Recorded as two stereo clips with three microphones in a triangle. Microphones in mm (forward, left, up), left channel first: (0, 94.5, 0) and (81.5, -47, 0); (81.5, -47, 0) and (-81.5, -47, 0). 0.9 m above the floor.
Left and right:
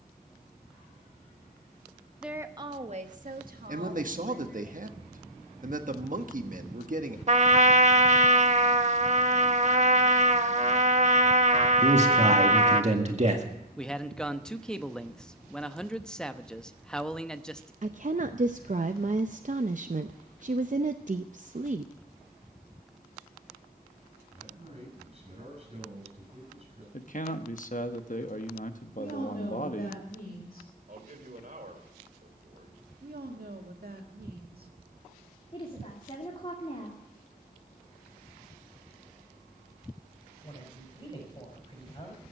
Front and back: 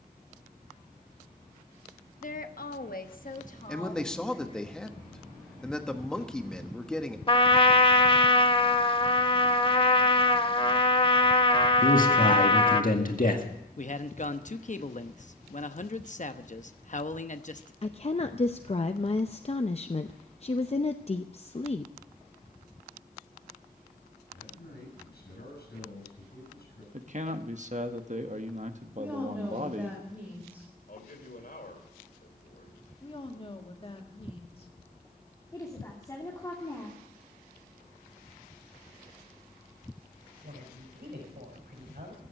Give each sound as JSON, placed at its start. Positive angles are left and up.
{"t": 2.2, "sound": "a woman speaking", "azimuth_deg": 25, "distance_m": 1.0}
{"t": 3.7, "sound": "a man speaking", "azimuth_deg": -85, "distance_m": 1.3}
{"t": 7.3, "sound": "a trumpet", "azimuth_deg": -45, "distance_m": 0.8}
{"t": 11.8, "sound": "a man speaking", "azimuth_deg": -20, "distance_m": 1.9}
{"t": 13.8, "sound": "a man speaking", "azimuth_deg": 35, "distance_m": 0.8}
{"t": 17.8, "sound": "a woman speaking", "azimuth_deg": -40, "distance_m": 0.6}
{"t": 24.3, "sound": "a man speaking", "azimuth_deg": -5, "distance_m": 7.5}
{"t": 26.9, "sound": "a man speaking", "azimuth_deg": 145, "distance_m": 1.1}
{"t": 29.0, "sound": "a woman speaking", "azimuth_deg": 100, "distance_m": 4.0}
{"t": 30.9, "sound": "a man speaking", "azimuth_deg": -25, "distance_m": 3.0}
{"t": 33.0, "sound": "a woman speaking", "azimuth_deg": -55, "distance_m": 2.0}
{"t": 35.5, "sound": "a woman speaking", "azimuth_deg": 65, "distance_m": 2.5}
{"t": 40.4, "sound": "a woman speaking", "azimuth_deg": 180, "distance_m": 6.0}